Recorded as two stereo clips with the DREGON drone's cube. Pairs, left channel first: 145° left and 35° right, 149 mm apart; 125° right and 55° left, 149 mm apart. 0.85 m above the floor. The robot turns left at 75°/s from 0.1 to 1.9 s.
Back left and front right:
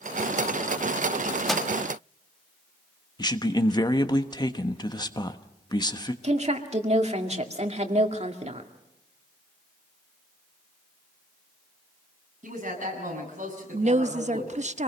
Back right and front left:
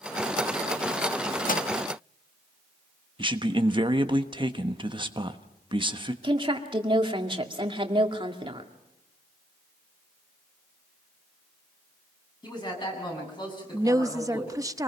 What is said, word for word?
He should be invariably taken to the spot. Be sufficient. Contracted no friendships and had no confidant. He was at that moment close to the Noses are pushed out.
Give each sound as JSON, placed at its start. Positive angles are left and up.
{"t": 1.5, "sound": "a microwave", "azimuth_deg": -125, "distance_m": 1.3}
{"t": 3.2, "sound": "a man speaking", "azimuth_deg": 95, "distance_m": 1.1}
{"t": 6.2, "sound": "a woman speaking", "azimuth_deg": 5, "distance_m": 2.0}
{"t": 12.4, "sound": "a man speaking", "azimuth_deg": -65, "distance_m": 7.5}
{"t": 13.7, "sound": "a woman speaking", "azimuth_deg": -10, "distance_m": 0.6}